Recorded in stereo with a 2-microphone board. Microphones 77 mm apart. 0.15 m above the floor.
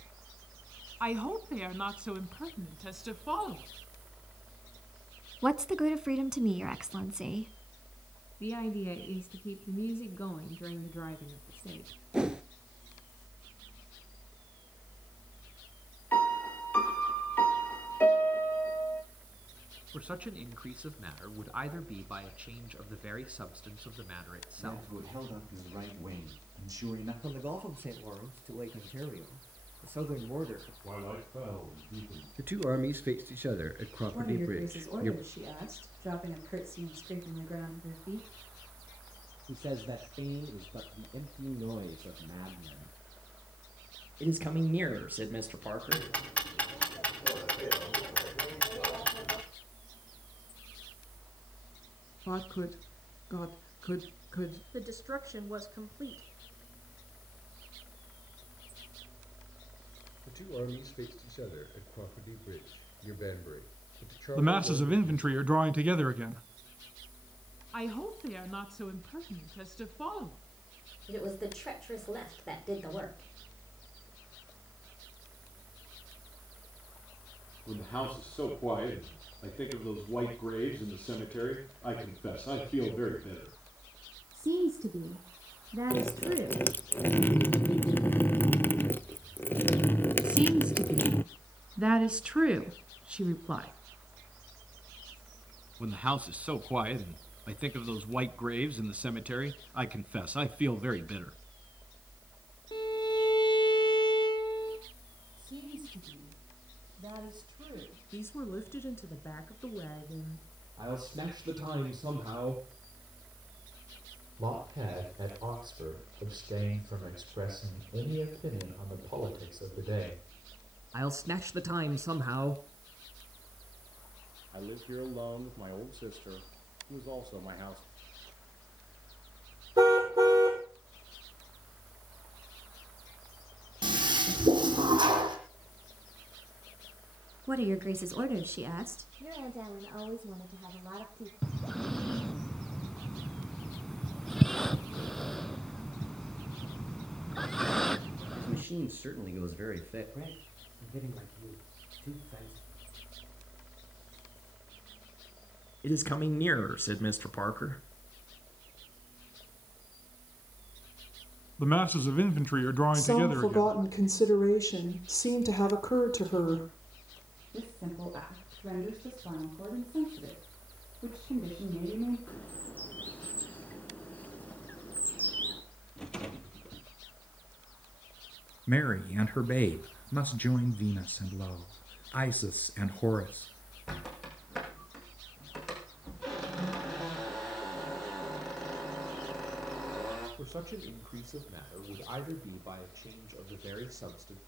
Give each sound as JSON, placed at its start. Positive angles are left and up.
{"t": 1.0, "sound": "a woman speaking", "side_deg": -20, "distance_m": 1.5}
{"t": 5.4, "sound": "a woman speaking", "side_deg": -10, "distance_m": 1.1}
{"t": 8.4, "sound": "a woman speaking", "side_deg": 30, "distance_m": 1.6}
{"t": 12.1, "sound": "a whoosh", "side_deg": -10, "distance_m": 0.9}
{"t": 16.1, "sound": "a piano", "side_deg": 25, "distance_m": 3.5}
{"t": 19.9, "sound": "a man speaking", "side_deg": -15, "distance_m": 1.8}
{"t": 24.6, "sound": "a man speaking", "side_deg": -45, "distance_m": 7.5}
{"t": 27.2, "sound": "a man speaking", "side_deg": -25, "distance_m": 4.0}
{"t": 30.8, "sound": "a man speaking", "side_deg": -20, "distance_m": 10.0}
{"t": 32.4, "sound": "a man speaking", "side_deg": -30, "distance_m": 1.8}
{"t": 34.1, "sound": "a woman speaking", "side_deg": -30, "distance_m": 9.0}
{"t": 39.5, "sound": "a man speaking", "side_deg": -60, "distance_m": 2.0}
{"t": 44.2, "sound": "a man speaking", "side_deg": -20, "distance_m": 3.0}
{"t": 45.9, "sound": "ticking", "side_deg": 20, "distance_m": 2.5}
{"t": 52.3, "sound": "a woman speaking", "side_deg": 40, "distance_m": 1.7}
{"t": 54.7, "sound": "a woman speaking", "side_deg": -40, "distance_m": 2.0}
{"t": 60.3, "sound": "a man speaking", "side_deg": 55, "distance_m": 3.0}
{"t": 64.3, "sound": "a man speaking", "side_deg": -15, "distance_m": 1.3}
{"t": 67.7, "sound": "a woman speaking", "side_deg": 5, "distance_m": 1.3}
{"t": 71.1, "sound": "a woman speaking", "side_deg": 5, "distance_m": 9.0}
{"t": 77.7, "sound": "a man speaking", "side_deg": 20, "distance_m": 4.5}
{"t": 84.3, "sound": "a woman speaking", "side_deg": -40, "distance_m": 2.0}
{"t": 85.9, "sound": "dripping", "side_deg": 25, "distance_m": 0.6}
{"t": 90.2, "sound": "a woman speaking", "side_deg": -15, "distance_m": 1.9}
{"t": 95.8, "sound": "a man speaking", "side_deg": -15, "distance_m": 1.1}
{"t": 102.7, "sound": "a violin", "side_deg": 70, "distance_m": 2.5}
{"t": 105.4, "sound": "a woman speaking", "side_deg": -70, "distance_m": 6.0}
{"t": 108.1, "sound": "a woman speaking", "side_deg": 30, "distance_m": 2.0}
{"t": 110.8, "sound": "a man speaking", "side_deg": -60, "distance_m": 4.5}
{"t": 114.4, "sound": "a man speaking", "side_deg": -65, "distance_m": 6.0}
{"t": 120.9, "sound": "a man speaking", "side_deg": -40, "distance_m": 1.4}
{"t": 124.5, "sound": "a man speaking", "side_deg": -65, "distance_m": 2.5}
{"t": 129.8, "sound": "a car horn", "side_deg": -50, "distance_m": 7.5}
{"t": 133.8, "sound": "a toilet flushing", "side_deg": -80, "distance_m": 3.5}
{"t": 137.5, "sound": "a woman speaking", "side_deg": -30, "distance_m": 2.0}
{"t": 139.2, "sound": "a woman speaking", "side_deg": -25, "distance_m": 4.0}
{"t": 141.4, "sound": "breathing", "side_deg": 5, "distance_m": 0.8}
{"t": 148.3, "sound": "a man speaking", "side_deg": -25, "distance_m": 3.0}
{"t": 150.1, "sound": "a man speaking", "side_deg": -20, "distance_m": 9.0}
{"t": 155.8, "sound": "a man speaking", "side_deg": 30, "distance_m": 1.8}
{"t": 161.6, "sound": "a man speaking", "side_deg": 25, "distance_m": 1.1}
{"t": 162.9, "sound": "a woman speaking", "side_deg": 40, "distance_m": 3.5}
{"t": 167.5, "sound": "a woman speaking", "side_deg": -10, "distance_m": 7.5}
{"t": 172.3, "sound": "a bird", "side_deg": 20, "distance_m": 1.8}
{"t": 176.0, "sound": "a rattle", "side_deg": 10, "distance_m": 2.0}
{"t": 178.7, "sound": "a man speaking", "side_deg": 20, "distance_m": 1.9}
{"t": 183.9, "sound": "a squeak", "side_deg": 5, "distance_m": 7.0}
{"t": 190.4, "sound": "a man speaking", "side_deg": -45, "distance_m": 4.0}